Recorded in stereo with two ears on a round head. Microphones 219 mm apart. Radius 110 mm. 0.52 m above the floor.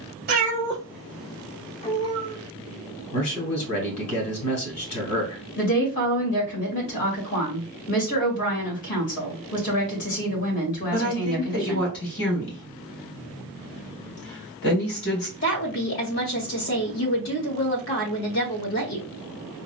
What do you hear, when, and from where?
0.3 s a cat meowing: 40° right (ahead or behind), 1.3 m; by 2.4 s 55° left (ahead or behind), 2.0 m
3.1 s a man speaking: 70° left (ahead or behind), 1.8 m
5.6 s a woman speaking: 50° left (ahead or behind), 1.8 m
10.9 s a woman speaking: 60° left (ahead or behind), 2.5 m
15.4 s a woman speaking: 55° left (ahead or behind), 2.0 m